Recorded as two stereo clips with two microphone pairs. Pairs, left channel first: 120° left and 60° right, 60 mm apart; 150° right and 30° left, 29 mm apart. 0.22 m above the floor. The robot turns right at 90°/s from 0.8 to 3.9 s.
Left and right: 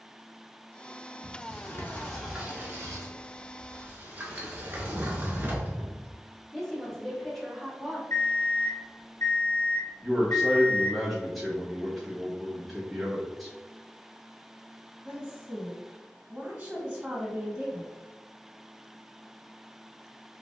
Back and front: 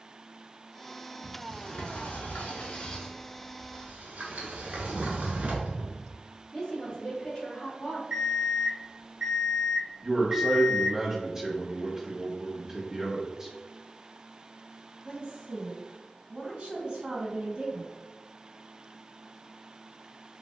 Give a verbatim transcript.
Missy wants a big pitcher of hot water. You are excited and imaginative when you went to the old room to take the evidence. Let's see. Why should his father be indignant?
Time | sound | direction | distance
1.2 | a sliding door | 120° left | 0.9 m
6.5 | a woman speaking | 170° right | 1.0 m
8.1 | an alarm clock | 100° left | 1.7 m
10.0 | a man speaking | 40° left | 1.0 m
15.1 | a woman speaking | straight ahead | 1.8 m